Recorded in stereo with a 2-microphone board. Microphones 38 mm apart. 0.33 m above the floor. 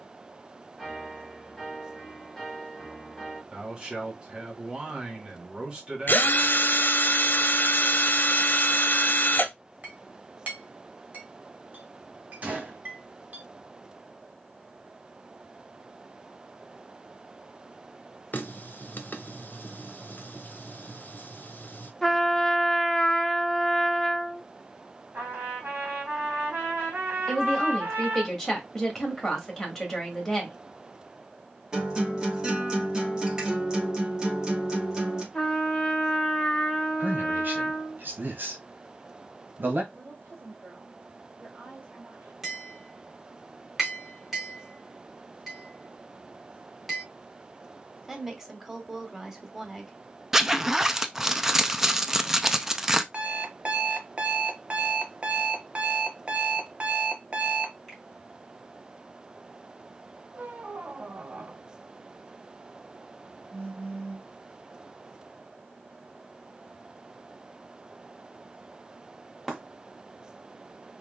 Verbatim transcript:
Thou shalt have wine and roasted apples. It was the only three-figure check which had come across the counter during the day. Her narration is this. The le- Little peasant girl, your eyes are not... Then mix some cold boiled rice with one egg.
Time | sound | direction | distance
0.8 | a piano | 10° left (ahead or behind) | 1.7 m
3.5 | a man speaking | 20° right (ahead or behind) | 2.5 m
6.1 | a drill | 55° left (ahead or behind) | 0.5 m
9.8 | a clink | 50° right (ahead or behind) | 1.7 m
12.4 | a gunshot | 40° right (ahead or behind) | 1.8 m
18.3 | a running tap | 50° left (ahead or behind) | 0.8 m
22.0 | a trumpet | 5° left (ahead or behind) | 0.7 m
25.1 | a trumpet | 60° right (ahead or behind) | 2.5 m
27.3 | a woman speaking | 10° left (ahead or behind) | 1.9 m
31.7 | a guitar | 15° right (ahead or behind) | 2 m
35.3 | a trumpet | 20° left (ahead or behind) | 1.1 m
37.0 | a man speaking | 55° right (ahead or behind) | 1.6 m
39.9 | a woman speaking | 55° right (ahead or behind) | 2.5 m
42.4 | tapping | 5° right (ahead or behind) | 2 m
48.1 | a woman speaking | 15° right (ahead or behind) | 1.5 m
50.3 | a zipper | 15° right (ahead or behind) | 0.5 m
53.1 | an alarm clock | 30° right (ahead or behind) | 0.9 m
57.9 | a finger snap | 5° right (ahead or behind) | 3 m
60.3 | a squeak | 45° right (ahead or behind) | 0.8 m
63.5 | a phone buzzing | 35° left (ahead or behind) | 0.8 m
69.5 | breaking glass | 5° right (ahead or behind) | 1.7 m